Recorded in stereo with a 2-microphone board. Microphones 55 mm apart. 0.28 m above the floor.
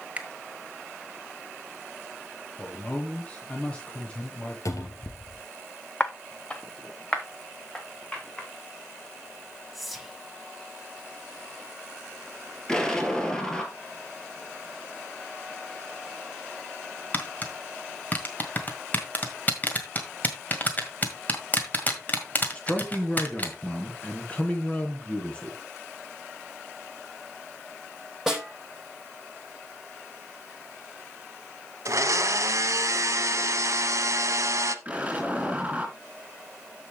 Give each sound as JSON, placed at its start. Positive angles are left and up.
{"t": 0.2, "sound": "a finger snap", "side_deg": -25, "distance_m": 1.4}
{"t": 2.6, "sound": "a man speaking", "side_deg": 20, "distance_m": 1.9}
{"t": 4.7, "sound": "a cupboard door", "side_deg": 80, "distance_m": 2.0}
{"t": 6.0, "sound": "footsteps", "side_deg": 25, "distance_m": 0.9}
{"t": 9.7, "sound": "whispering", "side_deg": 0, "distance_m": 1.8}
{"t": 12.7, "sound": "an explosion", "side_deg": 10, "distance_m": 2.0}
{"t": 17.1, "sound": "tapping", "side_deg": 35, "distance_m": 1.7}
{"t": 22.6, "sound": "a man speaking", "side_deg": 25, "distance_m": 3.0}
{"t": 28.3, "sound": "a snare drum", "side_deg": -5, "distance_m": 7.0}
{"t": 31.9, "sound": "a blender", "side_deg": -70, "distance_m": 0.7}
{"t": 34.9, "sound": "an explosion", "side_deg": -25, "distance_m": 3.0}